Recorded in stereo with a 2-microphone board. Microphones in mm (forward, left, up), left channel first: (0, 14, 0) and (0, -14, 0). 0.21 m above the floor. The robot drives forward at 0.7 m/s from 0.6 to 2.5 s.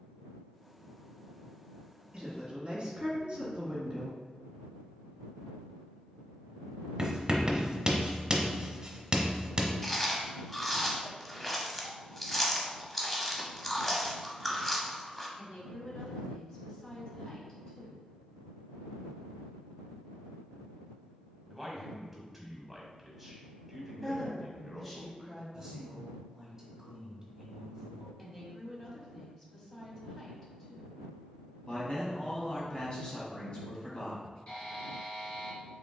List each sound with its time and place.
2.1 s a woman speaking: 40° right (ahead or behind), 2.0 m; by 4.2 s 35° right (ahead or behind), 2 m
7.0 s writing: 25° right (ahead or behind), 0.6 m
9.8 s chewing: 10° left (ahead or behind), 0.6 m
15.4 s a woman speaking: 35° left (ahead or behind), 1.7 m
21.5 s a man speaking: centre (ahead or behind), 0.9 m
24.0 s a woman speaking: 5° left (ahead or behind), 1.6 m
25.5 s a man speaking: 15° right (ahead or behind), 1.0 m
28.2 s a woman speaking: 15° left (ahead or behind), 1.0 m
31.7 s a man speaking: 40° left (ahead or behind), 1.2 m
34.5 s a buzzer: 55° left (ahead or behind), 1.4 m